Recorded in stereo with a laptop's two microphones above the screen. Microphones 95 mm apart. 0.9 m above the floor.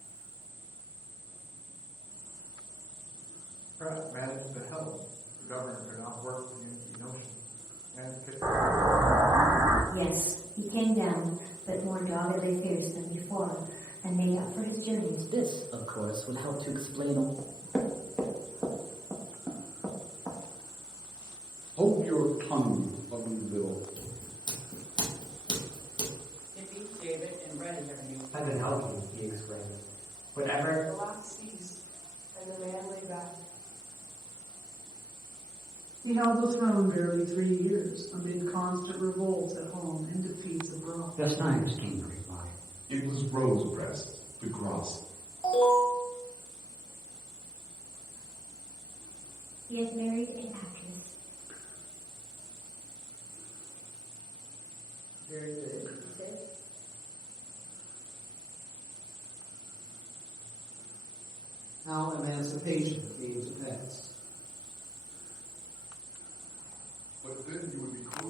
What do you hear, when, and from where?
3.8 s a man speaking: 25° left (ahead or behind), 1.0 m
8.4 s an explosion: 40° right (ahead or behind), 0.6 m
9.9 s a woman speaking: 25° left (ahead or behind), 1.1 m
15.3 s a man speaking: 60° right (ahead or behind), 0.5 m
17.4 s knocking: 5° right (ahead or behind), 0.5 m
21.8 s a man speaking: 15° right (ahead or behind), 0.6 m
24.0 s scissors: 55° left (ahead or behind), 0.8 m
26.6 s a woman speaking: 15° right (ahead or behind), 1.8 m
28.3 s a man speaking: 35° left (ahead or behind), 1.7 m
30.9 s a woman speaking: 35° right (ahead or behind), 1.8 m
36.0 s a woman speaking: 55° right (ahead or behind), 1.1 m
41.2 s a man speaking: 20° right (ahead or behind), 0.6 m
42.9 s a man speaking: 70° right (ahead or behind), 1.6 m
45.4 s an alarm: 65° left (ahead or behind), 0.6 m
49.7 s a woman speaking: 25° right (ahead or behind), 1.0 m
55.2 s a woman speaking: 75° right (ahead or behind), 1.4 m
61.8 s a man speaking: 40° right (ahead or behind), 1.3 m
67.2 s a man speaking: 10° right (ahead or behind), 1.4 m